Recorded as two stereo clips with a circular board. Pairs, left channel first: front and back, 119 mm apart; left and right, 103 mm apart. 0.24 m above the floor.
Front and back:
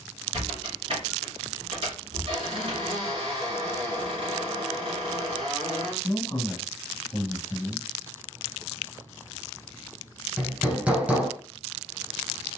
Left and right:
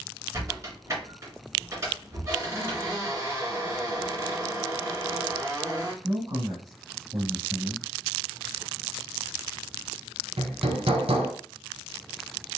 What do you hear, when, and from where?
0.3 s a squeak: 145° right, 2.5 m
6.0 s a man speaking: 55° right, 1.4 m
10.4 s hammering: 100° right, 0.9 m